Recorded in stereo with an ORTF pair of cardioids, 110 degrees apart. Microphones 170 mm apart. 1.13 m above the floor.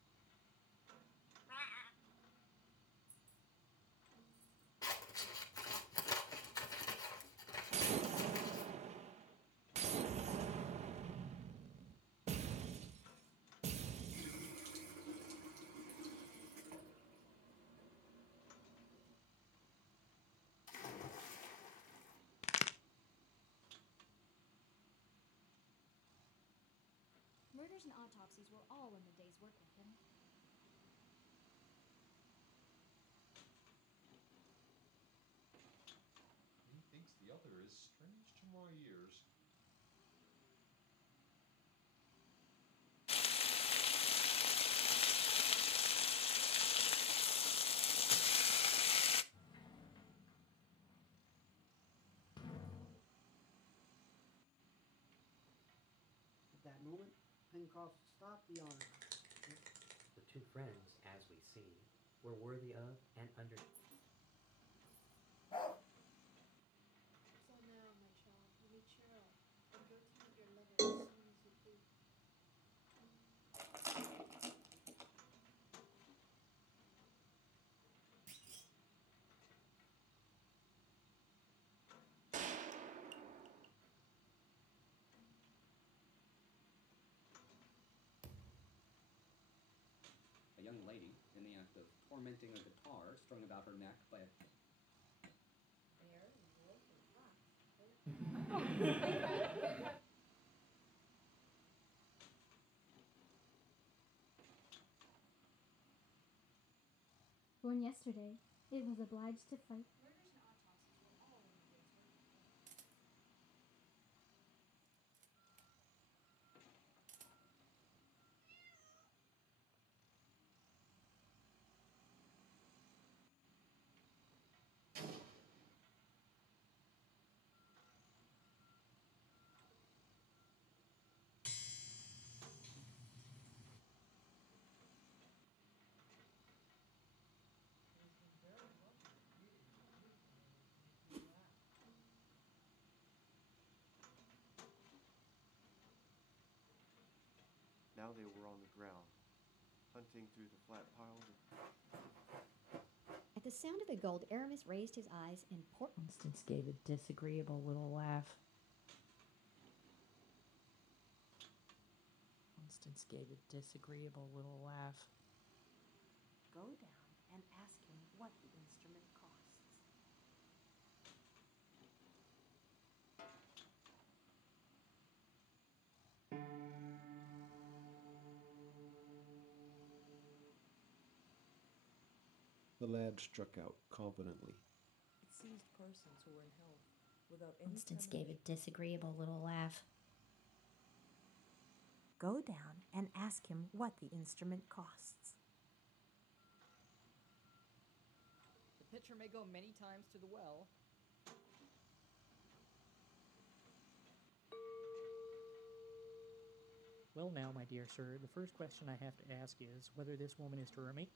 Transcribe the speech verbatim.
Murders and autopsies were all in the day's work with him. He thinks the other is strange to my ears. At that moment, Pencroft stopped the honor. The two friends, as we see, were worthy of and under... So now, my child, you may cheer up and go to meet your lover as soon as you please. A young lady in the act of tormenting a guitar strung about her neck by a... Born yesterday, it was obliged to fight. Murders and autopsies were all in the day's Now they were on the ground, hunting through the flat piles of... At the sound of the gold, Aramis raised his eyes in port... Constance gave a disagreeable little laugh. Constance gave a disagreeable little laugh. Go down and ask him what the instrument costs. The lad struck out confidently. It seized persons who were in health without any... Constance gave a disagreeable little laugh. Go down and ask him what the instrument costs. The pitcher may go many times to the well. Well now, my dear sir, the first question I have to ask is whether this woman is to remain...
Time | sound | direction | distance
1.5 | a cat meowing | 10° left | 1.3 m
3.1 | keys jangling | 30° right | 3.5 m
4.8 | scissors | 20° left | 3 m
7.7 | an explosion | 40° right | 0.9 m
14.1 | a running tap | 70° right | 6.5 m
20.7 | a splash | 50° left | 3 m
22.4 | a crack | 40° left | 0.7 m
27.5 | a woman speaking | 35° left | 1.4 m
36.6 | a man speaking | 65° right | 6 m
43.1 | frying | 35° left | 0.8 m
49.3 | a sliding door | 25° left | 1.1 m
56.5 | a man speaking | straight ahead | 3.5 m
58.5 | a finger snap | 55° right | 3 m
60.2 | a man speaking | 10° right | 3.5 m
63.7 | keys jangling | 60° right | 5.5 m
65.5 | a dog barking | 30° left | 3 m
67.4 | a woman speaking | 45° right | 5 m
70.8 | a cowbell | 20° right | 1.0 m
73.5 | a rattle | 20° right | 2.5 m
78.3 | a clunk | 45° right | 3.5 m
82.3 | a gunshot | 50° right | 1.4 m
88.2 | a thud | 55° right | 2.5 m
90.6 | a man speaking | 45° left | 3 m
94.4 | hammering | 65° right | 8 m
95.9 | a woman speaking | 65° right | 5.5 m
98.1 | laughter | 5° right | 1.1 m
107.6 | a woman speaking | 30° left | 0.9 m
110.0 | a woman speaking | 70° right | 8 m
112.7 | a camera shutter | 50° right | 1.4 m
118.4 | a cat meowing | 65° right | 8 m
125.0 | an explosion | 70° right | 6.5 m
131.4 | a chime | 10° left | 3 m
137.9 | a woman speaking | 50° right | 6 m
141.1 | a whoosh | 35° right | 2.5 m
147.9 | a man speaking | 10° right | 1.6 m
151.5 | running footsteps | 65° right | 6 m
153.4 | a woman speaking | 40° right | 1.1 m
156.0 | a woman speaking | 45° left | 0.6 m
162.6 | a woman speaking | 25° left | 0.9 m
166.5 | a woman speaking | 5° right | 2.0 m
173.2 | a snare drum | 55° left | 1.7 m
176.3 | a piano | 55° right | 0.8 m
182.8 | a man speaking | 40° right | 1.2 m
185.2 | a woman speaking | 50° left | 1.3 m
187.7 | a woman speaking | 50° left | 1.4 m
192.2 | a woman speaking | 15° right | 0.7 m
198.8 | a man speaking | 45° right | 0.8 m
204.5 | a clink | 10° left | 0.7 m
207.2 | a man speaking | 20° right | 0.7 m